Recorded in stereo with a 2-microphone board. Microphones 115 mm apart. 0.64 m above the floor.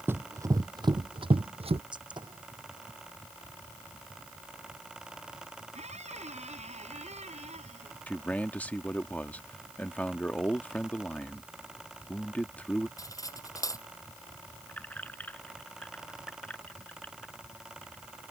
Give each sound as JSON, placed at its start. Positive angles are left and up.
{"t": 0.1, "sound": "running footsteps", "side_deg": -20}
{"t": 1.9, "sound": "a gunshot", "side_deg": -40}
{"t": 5.7, "sound": "a squeak", "side_deg": -75}
{"t": 8.1, "sound": "a man speaking", "side_deg": 15}
{"t": 13.0, "sound": "cutlery clinking", "side_deg": 30}
{"t": 14.7, "sound": "keys jangling", "side_deg": 15}